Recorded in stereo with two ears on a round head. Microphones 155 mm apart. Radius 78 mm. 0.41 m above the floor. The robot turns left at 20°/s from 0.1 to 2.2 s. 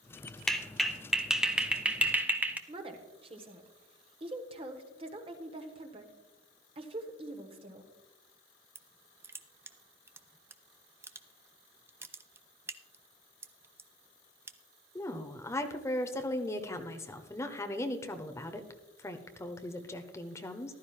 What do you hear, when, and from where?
0.5 s a clap: 5° left (ahead or behind), 0.8 m; by 2.6 s 10° right (ahead or behind), 0.8 m
2.7 s a woman speaking: 30° right (ahead or behind), 1.3 m
8.8 s crushing: 15° right (ahead or behind), 0.6 m
14.9 s a woman speaking: 15° left (ahead or behind), 1.0 m